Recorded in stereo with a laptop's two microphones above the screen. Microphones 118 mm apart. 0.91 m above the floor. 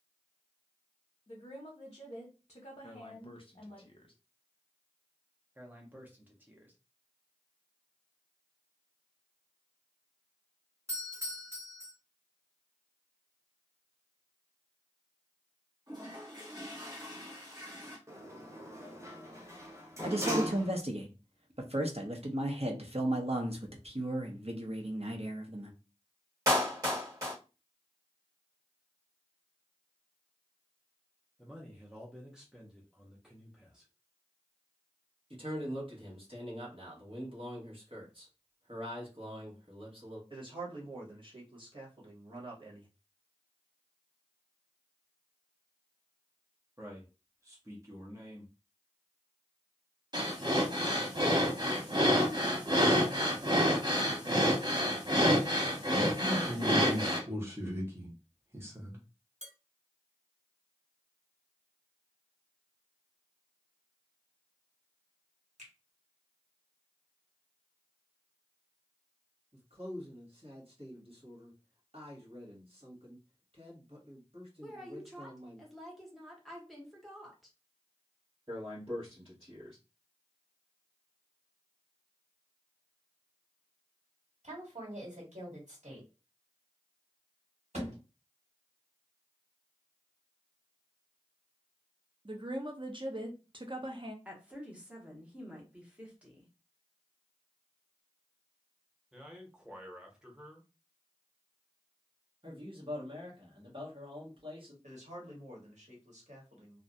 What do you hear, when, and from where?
1.3 s a woman speaking: 55° left (ahead or behind), 0.7 m
2.8 s a man speaking: 45° left (ahead or behind), 0.7 m
5.5 s a man speaking: 15° right (ahead or behind), 0.7 m
10.9 s a doorbell: 25° right (ahead or behind), 1.5 m
15.9 s a toilet flushing: 35° right (ahead or behind), 1.9 m
18.1 s a sliding door: 25° right (ahead or behind), 0.8 m
20.0 s a man speaking: 60° right (ahead or behind), 0.7 m
26.5 s a clap: 30° right (ahead or behind), 1.3 m
31.4 s a man speaking: 5° right (ahead or behind), 0.6 m
35.3 s a man speaking: 50° right (ahead or behind), 1.3 m
40.3 s a man speaking: 45° right (ahead or behind), 1.3 m
46.8 s a man speaking: 25° right (ahead or behind), 0.6 m
50.1 s breathing: 40° right (ahead or behind), 1.0 m
56.2 s a man speaking: 20° right (ahead or behind), 0.9 m
59.4 s dishes clattering: 80° right, 1.6 m
65.6 s a finger snap: 75° right (ahead or behind), 1.0 m
69.5 s a man speaking: 55° right (ahead or behind), 1.5 m
74.6 s a woman speaking: centre (ahead or behind), 0.9 m
78.5 s a man speaking: 40° right (ahead or behind), 1.3 m
84.4 s a woman speaking: 80° right, 1.6 m
87.7 s a thud: 80° right, 1.6 m
92.2 s a woman speaking: 45° right (ahead or behind), 0.6 m
94.2 s a woman speaking: 10° right (ahead or behind), 0.9 m
99.1 s a man speaking: 10° right (ahead or behind), 0.9 m
102.4 s a man speaking: 45° right (ahead or behind), 1.2 m
104.8 s a man speaking: 75° right (ahead or behind), 1.3 m